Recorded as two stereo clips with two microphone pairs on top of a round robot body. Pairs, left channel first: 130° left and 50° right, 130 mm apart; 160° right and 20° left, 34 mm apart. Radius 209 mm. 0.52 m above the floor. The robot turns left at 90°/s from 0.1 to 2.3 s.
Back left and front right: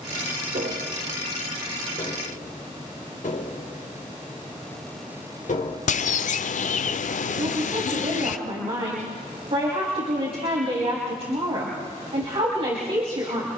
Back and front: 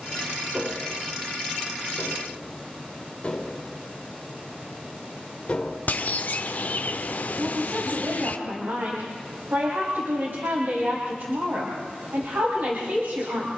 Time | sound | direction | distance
0.5 | tapping | 55° right | 2.5 m
5.9 | a bird | 155° left | 0.6 m
7.4 | a woman speaking | 5° right | 4.5 m